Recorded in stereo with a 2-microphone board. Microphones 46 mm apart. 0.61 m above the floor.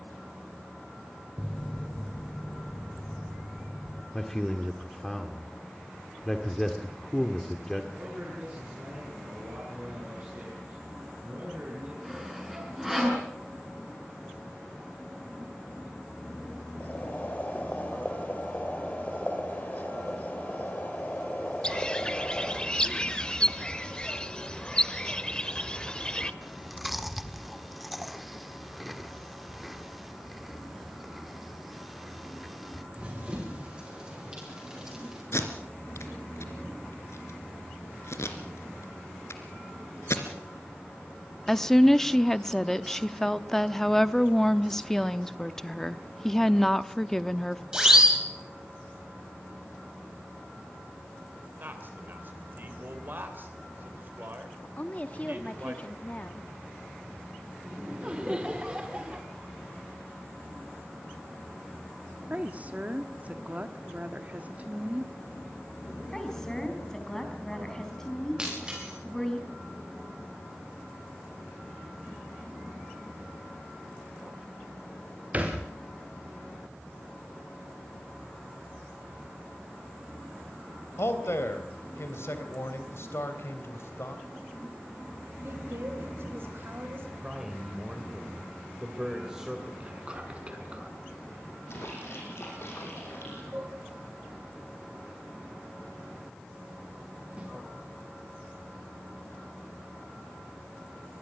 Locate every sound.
1.4 s footsteps: 15° left (ahead or behind), 1.3 m; by 4.0 s 20° left (ahead or behind), 4 m
4.1 s a man speaking: 10° left (ahead or behind), 1.6 m
7.9 s a man speaking: 45° right (ahead or behind), 6.5 m
12.0 s sawing: 10° right (ahead or behind), 7.5 m
16.8 s boiling: 40° left (ahead or behind), 3 m
21.6 s a bird: 20° left (ahead or behind), 0.9 m
26.4 s chewing: 5° right (ahead or behind), 1.4 m
32.9 s running footsteps: 25° right (ahead or behind), 9.5 m; by 35.2 s 10° right (ahead or behind), 8.5 m
35.3 s tape being pulled: 85° left, 2.5 m
41.5 s a woman speaking: 10° left (ahead or behind), 0.8 m
47.7 s a siren: 15° right (ahead or behind), 5 m
51.6 s a man speaking: 50° right (ahead or behind), 3 m
54.8 s a woman speaking: 35° left (ahead or behind), 1.0 m
57.6 s laughter: 25° right (ahead or behind), 1.8 m
62.3 s a woman speaking: 35° right (ahead or behind), 1.4 m
66.1 s a woman speaking: 10° left (ahead or behind), 4.5 m
68.4 s breaking glass: 20° right (ahead or behind), 8.5 m
75.3 s a thud: 30° right (ahead or behind), 4 m
81.0 s a man speaking: 70° left (ahead or behind), 3.5 m
85.4 s a woman speaking: 60° right (ahead or behind), 3.5 m
87.2 s a man speaking: 15° right (ahead or behind), 2.5 m
89.8 s whispering: 25° right (ahead or behind), 6 m
91.7 s a splash: 65° left (ahead or behind), 6 m
93.5 s dishes clattering: 45° right (ahead or behind), 3 m
97.4 s a snare drum: 30° right (ahead or behind), 9 m